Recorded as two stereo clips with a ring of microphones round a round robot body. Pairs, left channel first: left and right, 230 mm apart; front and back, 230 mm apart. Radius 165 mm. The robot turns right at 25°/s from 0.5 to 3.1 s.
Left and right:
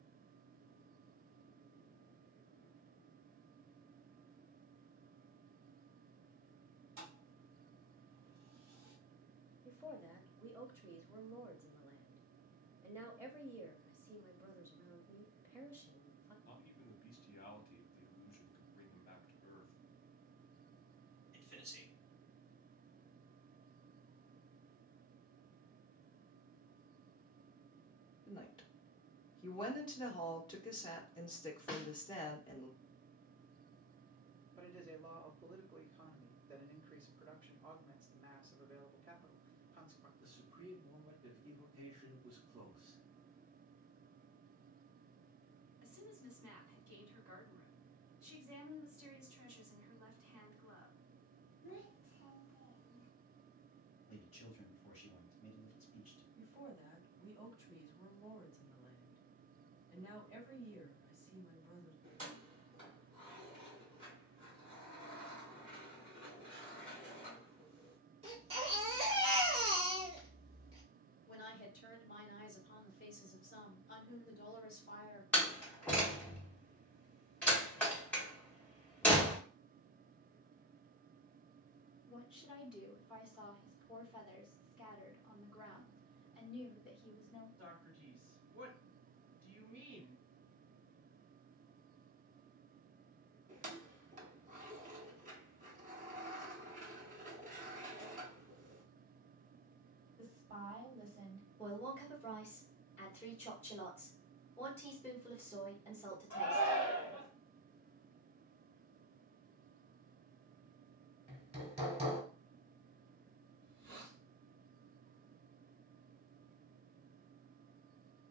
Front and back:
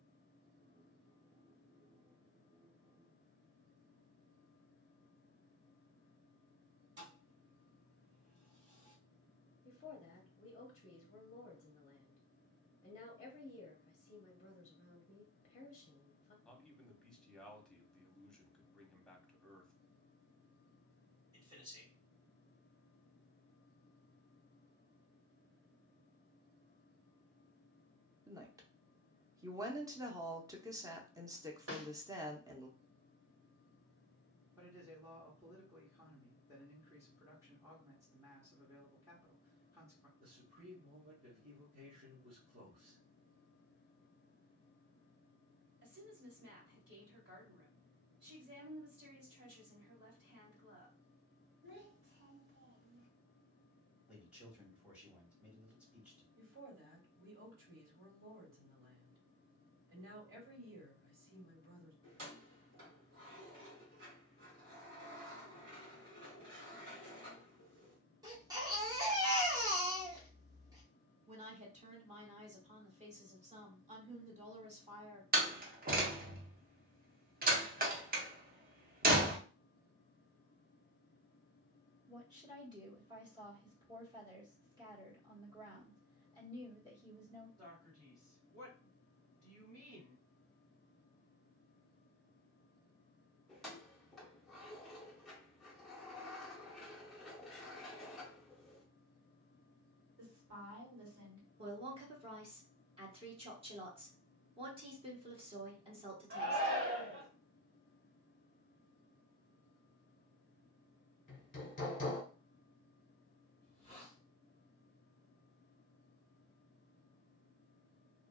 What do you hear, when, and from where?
7.0 s a thud: 130° right, 1.2 m
9.7 s a woman speaking: 20° right, 0.8 m
16.4 s a man speaking: 85° left, 1.1 m
21.3 s a man speaking: 110° right, 1.5 m
28.3 s a woman speaking: 125° left, 0.7 m
31.7 s a snare drum: 175° left, 1.9 m
34.6 s a man speaking: 110° right, 0.9 m
40.2 s a man speaking: 140° right, 1.1 m
45.8 s a woman speaking: 135° right, 2 m
51.6 s a child speaking: straight behind, 1.3 m
54.1 s a man speaking: 100° left, 1.4 m
56.4 s a woman speaking: 170° right, 2 m
62.0 s keys jangling: 155° right, 1.7 m
68.2 s a baby crying: 125° right, 0.9 m
71.3 s a woman speaking: 130° left, 1.5 m
75.3 s a door slam: 170° left, 0.8 m
82.1 s a woman speaking: 170° right, 1.3 m
87.6 s a man speaking: 125° right, 1.8 m
93.5 s keys jangling: 90° right, 0.6 m
100.2 s a woman speaking: 175° right, 1.9 m
101.6 s a woman speaking: 160° left, 1.3 m
106.3 s a shout: 160° left, 1.7 m
111.3 s hammering: 40° right, 1.2 m
113.6 s a hiss: 110° right, 0.8 m